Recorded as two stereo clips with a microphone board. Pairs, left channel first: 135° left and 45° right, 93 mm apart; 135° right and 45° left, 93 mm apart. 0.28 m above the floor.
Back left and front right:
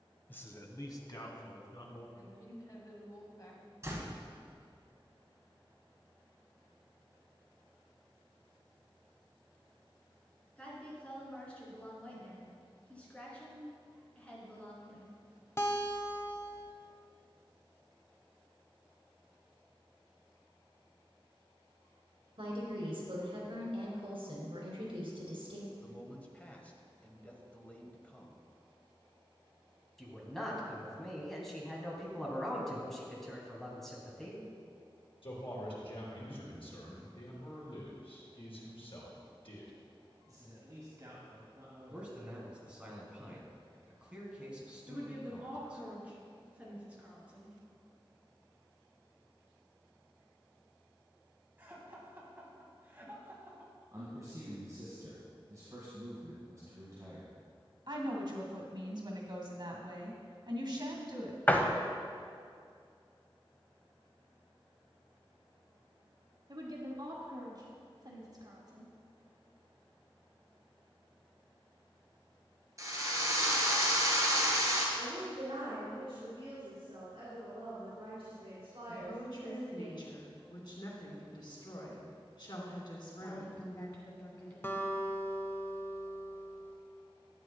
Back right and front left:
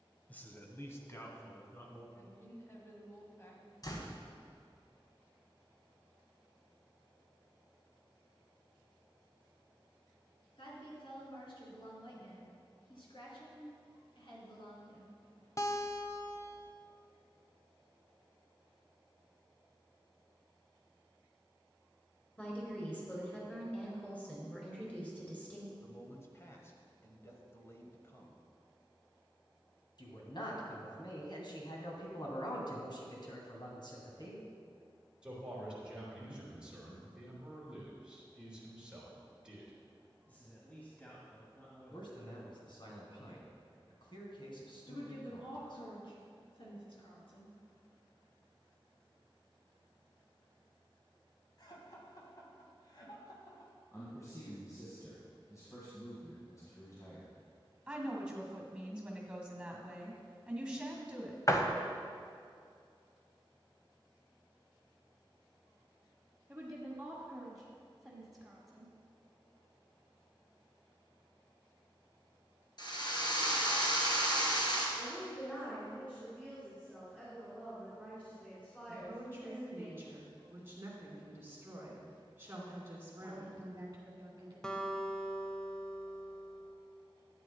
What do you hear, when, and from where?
0.3 s a man speaking: 175° left, 1.0 m; by 2.0 s 170° left, 3 m
2.1 s a woman speaking: 175° left, 2 m
3.8 s a door slam: 100° right, 1.4 m
10.6 s a woman speaking: 150° right, 4 m
15.6 s a guitar: 175° right, 0.6 m
22.4 s a woman speaking: 60° right, 3.5 m
25.8 s a man speaking: 165° right, 1.3 m
30.0 s a man speaking: 140° right, 2.5 m
35.2 s a man speaking: 125° left, 3.5 m
40.3 s a man speaking: 70° right, 1.8 m
41.9 s a man speaking: 120° right, 3 m
44.9 s a woman speaking: 115° right, 3.5 m
51.6 s laughter: 110° right, 2 m
53.9 s a man speaking: 90° right, 2.0 m
57.9 s a woman speaking: 30° right, 2 m
61.5 s a door slam: 165° right, 0.9 m
66.5 s a woman speaking: 40° right, 1.6 m
72.8 s a drill: 100° right, 2 m
75.0 s a woman speaking: 60° right, 3 m
78.9 s a woman speaking: 110° left, 3 m
83.2 s a woman speaking: 100° left, 2.0 m
84.6 s a guitar: 155° left, 0.7 m